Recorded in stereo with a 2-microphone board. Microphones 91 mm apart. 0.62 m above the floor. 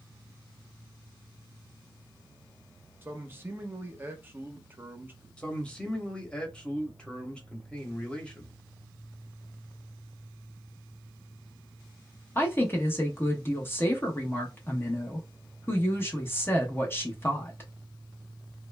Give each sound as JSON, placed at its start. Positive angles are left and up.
{"t": 3.0, "sound": "a man speaking", "side_deg": -25, "distance_m": 0.7}
{"t": 5.4, "sound": "a man speaking", "side_deg": 10, "distance_m": 0.9}
{"t": 12.3, "sound": "a woman speaking", "side_deg": 25, "distance_m": 0.7}